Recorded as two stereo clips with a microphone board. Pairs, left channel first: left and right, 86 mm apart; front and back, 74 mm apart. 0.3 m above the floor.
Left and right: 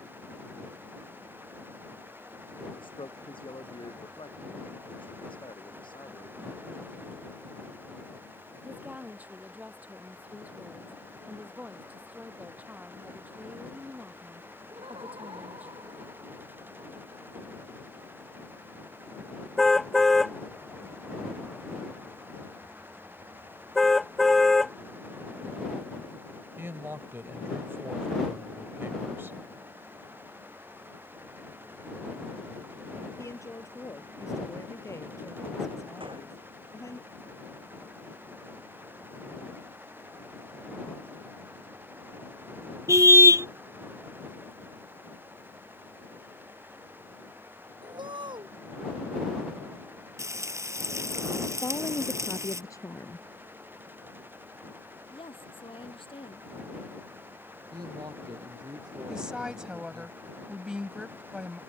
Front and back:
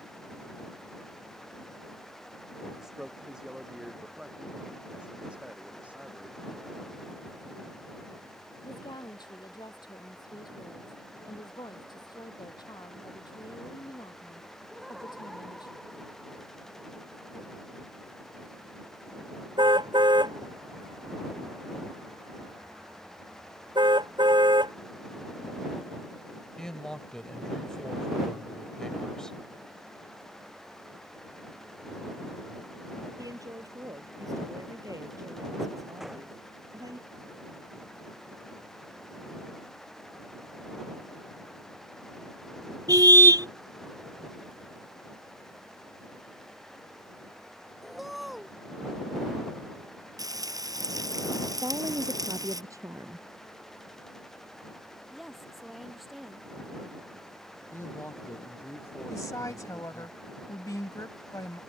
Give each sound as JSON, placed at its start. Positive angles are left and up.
{"t": 2.8, "sound": "a man speaking", "azimuth_deg": 95}
{"t": 8.6, "sound": "a woman speaking", "azimuth_deg": -20}
{"t": 14.7, "sound": "laughter", "azimuth_deg": -95}
{"t": 19.6, "sound": "a car horn", "azimuth_deg": 175}
{"t": 26.6, "sound": "a woman speaking", "azimuth_deg": -75}
{"t": 33.2, "sound": "a woman speaking", "azimuth_deg": 140}
{"t": 36.0, "sound": "a gunshot", "azimuth_deg": -95}
{"t": 42.9, "sound": "a car horn", "azimuth_deg": -145}
{"t": 47.8, "sound": "a bird", "azimuth_deg": -90}
{"t": 50.2, "sound": "frying", "azimuth_deg": -145}
{"t": 51.6, "sound": "a woman speaking", "azimuth_deg": 140}
{"t": 55.1, "sound": "a woman speaking", "azimuth_deg": 90}
{"t": 57.7, "sound": "a woman speaking", "azimuth_deg": -60}
{"t": 59.1, "sound": "a woman speaking", "azimuth_deg": -15}